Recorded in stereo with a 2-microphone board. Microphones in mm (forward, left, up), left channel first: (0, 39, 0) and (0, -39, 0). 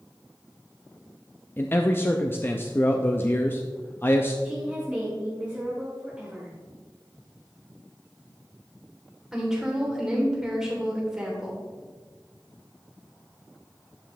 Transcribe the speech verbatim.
In every circumstance throughout those years, I have... She has made me miserable forever. An eternal and imperishable example.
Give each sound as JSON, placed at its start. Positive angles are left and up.
{"t": 1.6, "sound": "a man speaking", "side_deg": 25, "distance_m": 0.5}
{"t": 4.4, "sound": "a woman speaking", "side_deg": -15, "distance_m": 2.5}
{"t": 9.3, "sound": "a woman speaking", "side_deg": -5, "distance_m": 2.5}